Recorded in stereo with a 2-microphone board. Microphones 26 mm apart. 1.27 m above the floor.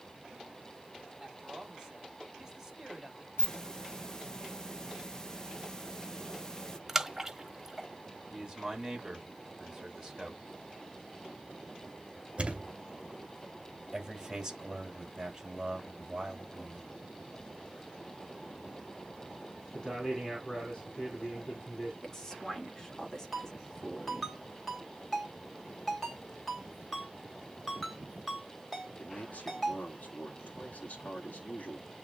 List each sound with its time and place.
1.2 s a man speaking: 10° right (ahead or behind), 7 m
3.4 s a hiss: 25° left (ahead or behind), 0.9 m
6.9 s a splash: 15° right (ahead or behind), 1.4 m
8.3 s a man speaking: 10° right (ahead or behind), 6 m
12.4 s a thud: 45° right (ahead or behind), 2 m
13.9 s a man speaking: 20° right (ahead or behind), 6.5 m
19.7 s a man speaking: 20° left (ahead or behind), 3 m
22.0 s a woman speaking: 20° left (ahead or behind), 2.5 m
23.3 s a ringtone: 5° left (ahead or behind), 3 m
29.0 s a man speaking: 80° left, 2 m